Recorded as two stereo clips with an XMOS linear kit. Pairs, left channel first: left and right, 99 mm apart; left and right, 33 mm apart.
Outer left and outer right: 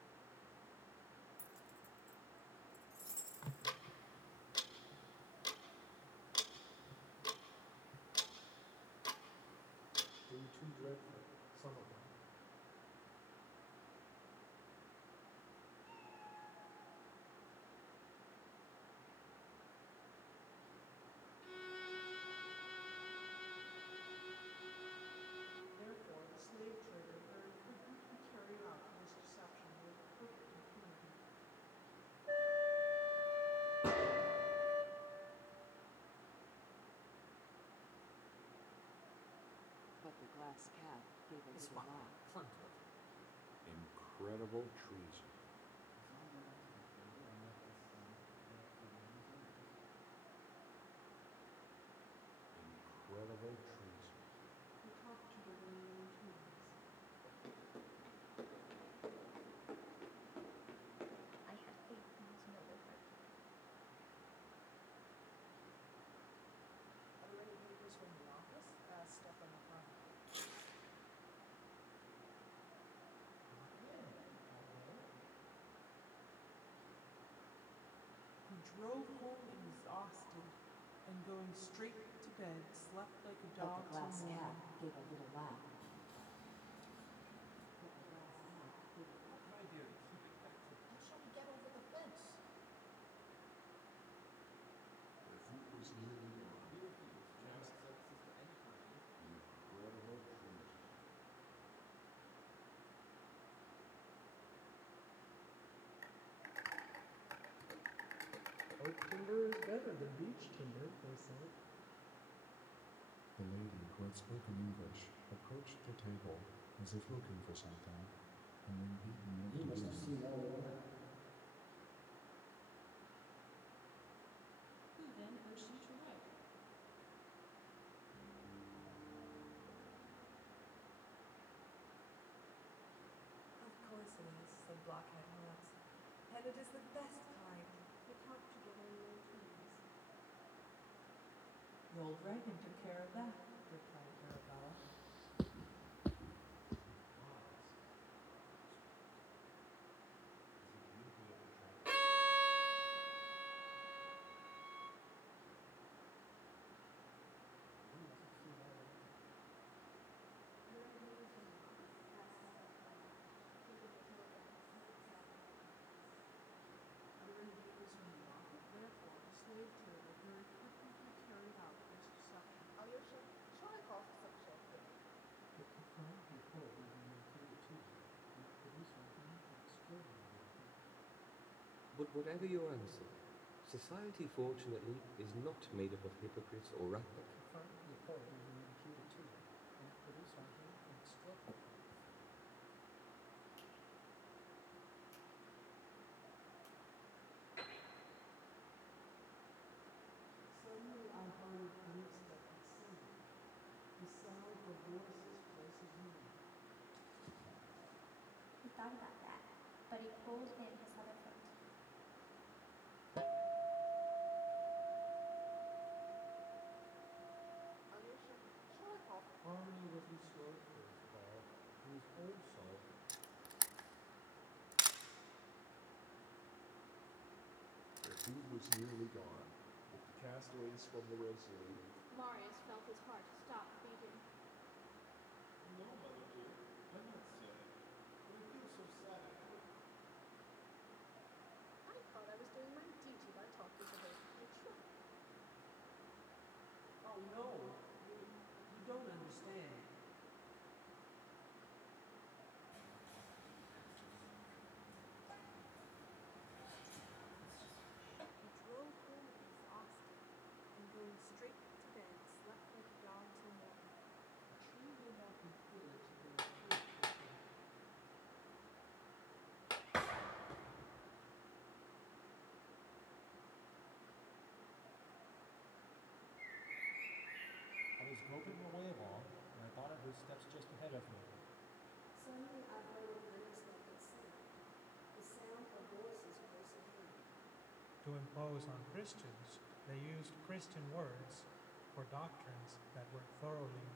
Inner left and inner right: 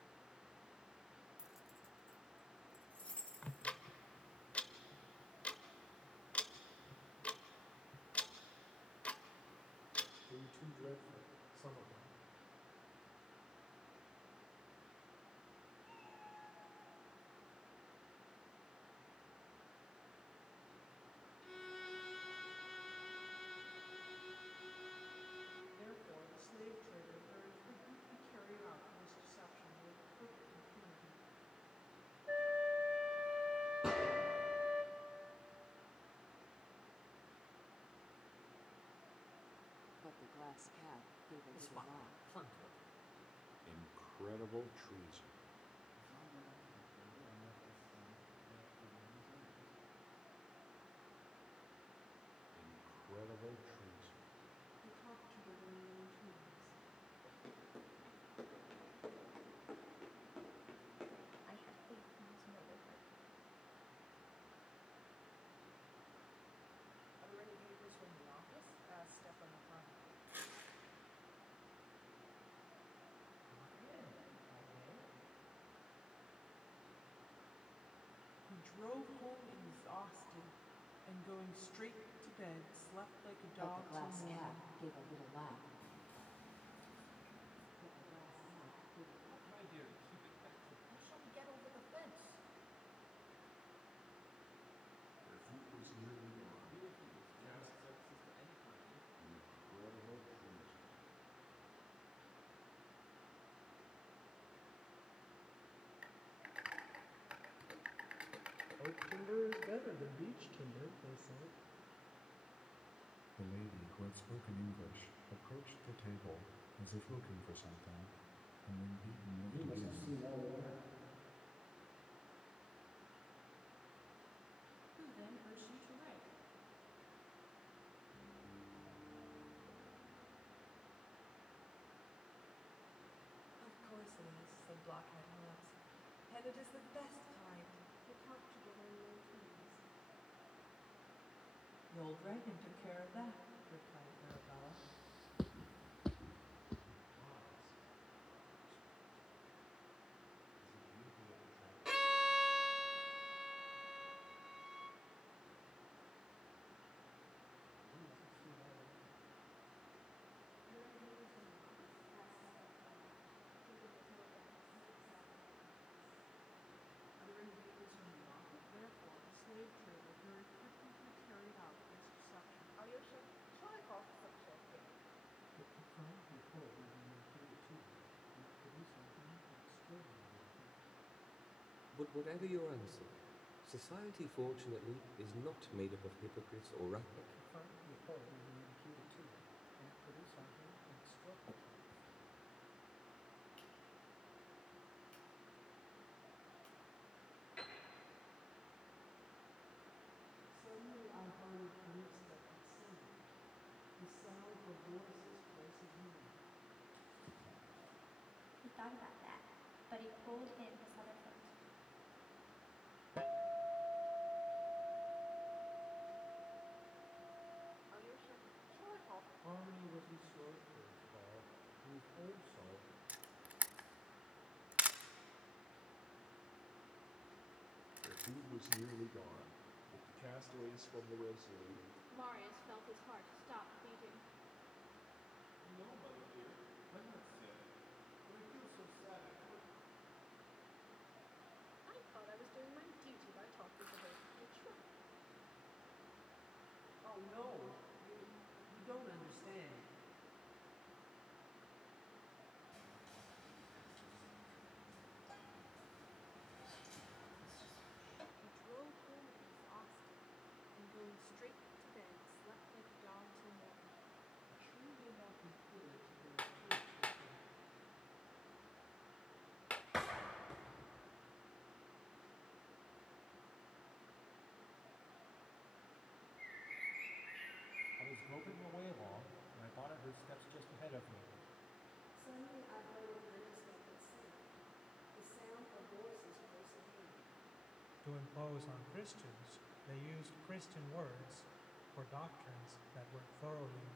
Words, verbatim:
They're too dreadful, some of them. Therefore, the slave trader very frequently carried out this deception with perfect impunity. But the glass cat gave a little laugh. Incredible treason. Incredible treason. They talked together in their own tombs. I had faith in his noble heart. Are we ready to do this one in the office? Uh, step on the front. He drove home exhausted and going straight to bed, slept like a dog. But the glass cat gave a little laugh. My dear, keep it back. How shall we get over the fence? If he was really incredible treason. Oak timber is better than beech timber, they said. The lady, who had spoken English, approached the table as if looking for something, and when Beaton looked at him, who then urged you to write? Of course it is, said Blockhead Hans, and it is the best kind. They talked together in their tombs. The old dragon took care of that, replied Arabella. Therefore, the slave trader very quickly carried out this deception. Are you sure? Shall I call for some something? But the crime he told was in your creativity. It could be something extraordinary. But whatever your answer, society fortunately is not made up of hypocrites or rappers. But the crime he told was in your creativity. It could be something extraordinary. Suddenly I heard unexpected sound. The sound of voices close as mine. He thought about that, but he pulled in his other foot. Harmony was restored to his Paul, whose whole soul the food was nearly gone. With the castaways from the Resolute, Marius felt his heart stop beating. No, my dear, I'm not sad. But I feel so sad. I thought I was doing my duty by talking to her. It's true. Oh no, you, you don't understand. Going straight to bed, slept like a dog till morning. A tree will not be clear to their church. I was groping my way along, and I thought I heard steps just ahead of me. Suddenly I heard an unexpected sound. The sound of voices close at hand. To impose on Christians, they used Christian words for doctrines that were thoroughly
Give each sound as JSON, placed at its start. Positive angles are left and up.
{"t": 1.4, "sound": "keys jangling", "side_deg": -25, "distance_m": 0.7}
{"t": 3.4, "sound": "ticking", "side_deg": 40, "distance_m": 0.7}
{"t": 10.3, "sound": "a man speaking", "side_deg": 10, "distance_m": 1.8}
{"t": 15.8, "sound": "a cat meowing", "side_deg": 0, "distance_m": 6.5}
{"t": 21.4, "sound": "a violin", "side_deg": 10, "distance_m": 1.9}
{"t": 25.7, "sound": "a woman speaking", "side_deg": 35, "distance_m": 6.0}
{"t": 32.3, "sound": "a flute", "side_deg": -45, "distance_m": 1.6}
{"t": 33.8, "sound": "a gunshot", "side_deg": -15, "distance_m": 8.5}
{"t": 40.0, "sound": "a woman speaking", "side_deg": 10, "distance_m": 0.7}
{"t": 41.5, "sound": "a man speaking", "side_deg": 40, "distance_m": 1.7}
{"t": 43.7, "sound": "a man speaking", "side_deg": -20, "distance_m": 0.7}
{"t": 45.9, "sound": "a man speaking", "side_deg": -75, "distance_m": 4.0}
{"t": 52.5, "sound": "a man speaking", "side_deg": -45, "distance_m": 1.5}
{"t": 54.8, "sound": "a woman speaking", "side_deg": 10, "distance_m": 5.5}
{"t": 57.2, "sound": "running footsteps", "side_deg": 5, "distance_m": 8.0}
{"t": 61.5, "sound": "a woman speaking", "side_deg": 5, "distance_m": 2.0}
{"t": 67.2, "sound": "a woman speaking", "side_deg": -55, "distance_m": 1.7}
{"t": 70.3, "sound": "crumpling", "side_deg": -75, "distance_m": 5.5}
{"t": 73.5, "sound": "a man speaking", "side_deg": -50, "distance_m": 9.5}
{"t": 78.5, "sound": "a woman speaking", "side_deg": 40, "distance_m": 1.9}
{"t": 83.6, "sound": "a woman speaking", "side_deg": 25, "distance_m": 3.0}
{"t": 85.8, "sound": "whispering", "side_deg": 65, "distance_m": 3.0}
{"t": 87.8, "sound": "a woman speaking", "side_deg": -30, "distance_m": 5.5}
{"t": 89.2, "sound": "a man speaking", "side_deg": -25, "distance_m": 3.5}
{"t": 90.9, "sound": "a woman speaking", "side_deg": -50, "distance_m": 2.5}
{"t": 95.2, "sound": "a man speaking", "side_deg": -75, "distance_m": 5.5}
{"t": 96.7, "sound": "a man speaking", "side_deg": 30, "distance_m": 1.4}
{"t": 99.2, "sound": "a man speaking", "side_deg": -25, "distance_m": 3.5}
{"t": 106.0, "sound": "typing on a keyboard", "side_deg": -30, "distance_m": 0.9}
{"t": 108.8, "sound": "a woman speaking", "side_deg": -40, "distance_m": 1.3}
{"t": 113.4, "sound": "a man speaking", "side_deg": 60, "distance_m": 1.7}
{"t": 119.4, "sound": "a man speaking", "side_deg": -75, "distance_m": 8.5}
{"t": 125.0, "sound": "a woman speaking", "side_deg": -80, "distance_m": 5.0}
{"t": 128.1, "sound": "a piano", "side_deg": 15, "distance_m": 3.5}
{"t": 133.6, "sound": "a woman speaking", "side_deg": 25, "distance_m": 2.5}
{"t": 138.1, "sound": "a woman speaking", "side_deg": -25, "distance_m": 5.5}
{"t": 141.9, "sound": "a woman speaking", "side_deg": 35, "distance_m": 2.5}
{"t": 144.3, "sound": "footsteps", "side_deg": -30, "distance_m": 1.2}
{"t": 147.2, "sound": "a man speaking", "side_deg": -20, "distance_m": 7.5}
{"t": 151.8, "sound": "a violin", "side_deg": -15, "distance_m": 1.3}
{"t": 157.8, "sound": "a man speaking", "side_deg": -15, "distance_m": 7.5}
{"t": 160.7, "sound": "a woman speaking", "side_deg": -25, "distance_m": 7.0}
{"t": 167.2, "sound": "a woman speaking", "side_deg": -45, "distance_m": 5.5}
{"t": 168.7, "sound": "a woman speaking", "side_deg": 60, "distance_m": 2.5}
{"t": 172.8, "sound": "a woman speaking", "side_deg": 40, "distance_m": 1.9}
{"t": 175.6, "sound": "a man speaking", "side_deg": 55, "distance_m": 4.5}
{"t": 181.9, "sound": "a man speaking", "side_deg": -10, "distance_m": 0.9}
{"t": 187.2, "sound": "a man speaking", "side_deg": 50, "distance_m": 2.5}
{"t": 191.5, "sound": "a finger snap", "side_deg": 35, "distance_m": 2.5}
{"t": 197.6, "sound": "a piano", "side_deg": 30, "distance_m": 6.5}
{"t": 200.5, "sound": "a woman speaking", "side_deg": -40, "distance_m": 4.0}
{"t": 206.9, "sound": "a drawer", "side_deg": -65, "distance_m": 8.5}
{"t": 208.6, "sound": "a woman speaking", "side_deg": -30, "distance_m": 3.5}
{"t": 213.2, "sound": "a guitar", "side_deg": -50, "distance_m": 0.7}
{"t": 217.9, "sound": "a woman speaking", "side_deg": -45, "distance_m": 1.7}
{"t": 219.4, "sound": "a man speaking", "side_deg": -45, "distance_m": 1.6}
{"t": 223.1, "sound": "a camera shutter", "side_deg": -45, "distance_m": 0.5}
{"t": 228.0, "sound": "a man speaking", "side_deg": -30, "distance_m": 1.3}
{"t": 232.1, "sound": "a woman speaking", "side_deg": -35, "distance_m": 1.3}
{"t": 235.6, "sound": "a man speaking", "side_deg": -70, "distance_m": 10.0}
{"t": 241.9, "sound": "a woman speaking", "side_deg": -35, "distance_m": 1.5}
{"t": 243.8, "sound": "crushing", "side_deg": -50, "distance_m": 6.5}
{"t": 247.0, "sound": "a woman speaking", "side_deg": -60, "distance_m": 2.0}
{"t": 252.7, "sound": "whispering", "side_deg": 20, "distance_m": 3.0}
{"t": 258.4, "sound": "a woman speaking", "side_deg": 30, "distance_m": 1.2}
{"t": 264.5, "sound": "a woman speaking", "side_deg": -45, "distance_m": 5.0}
{"t": 266.4, "sound": "hammering", "side_deg": 45, "distance_m": 0.6}
{"t": 269.9, "sound": "a door slam", "side_deg": -5, "distance_m": 4.5}
{"t": 276.4, "sound": "a bird", "side_deg": 10, "distance_m": 9.0}
{"t": 278.0, "sound": "a man speaking", "side_deg": 55, "distance_m": 1.9}
{"t": 282.1, "sound": "a woman speaking", "side_deg": -30, "distance_m": 7.5}
{"t": 288.0, "sound": "a man speaking", "side_deg": 0, "distance_m": 1.5}